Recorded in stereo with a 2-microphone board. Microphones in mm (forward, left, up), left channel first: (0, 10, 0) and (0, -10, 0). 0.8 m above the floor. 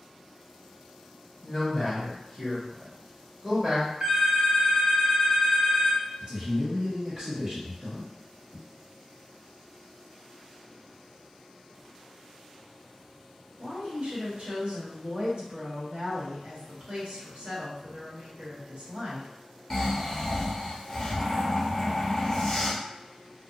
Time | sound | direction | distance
1.4 | a man speaking | centre (ahead or behind) | 1.5 m
4.0 | a phone ringing | 60° right (ahead or behind) | 1.1 m
6.2 | a man speaking | 50° right (ahead or behind) | 1.6 m
13.6 | a woman speaking | 65° right (ahead or behind) | 1.2 m
19.7 | snoring | 15° left (ahead or behind) | 0.8 m